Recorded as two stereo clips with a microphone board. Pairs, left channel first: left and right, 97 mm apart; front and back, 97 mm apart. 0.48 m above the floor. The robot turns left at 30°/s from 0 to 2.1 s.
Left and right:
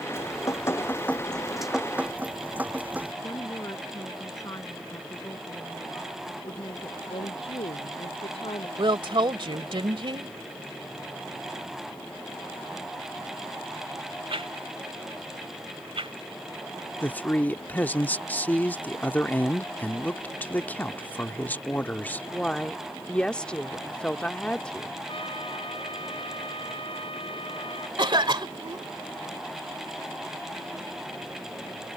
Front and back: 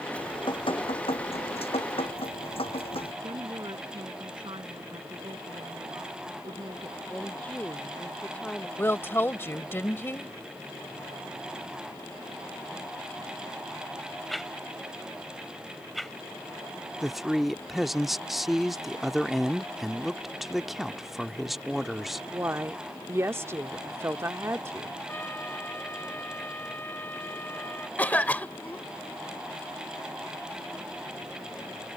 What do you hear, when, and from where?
0.2 s dripping: 40° left; by 3.1 s 15° right
3.2 s a woman speaking: 145° left
7.1 s a woman speaking: 75° left
8.8 s a woman speaking: 65° right
14.3 s a whoosh: 90° right
17.0 s a man speaking: 95° left
22.3 s a woman speaking: 160° left
25.1 s a trumpet: 70° left
28.0 s a cough: 70° right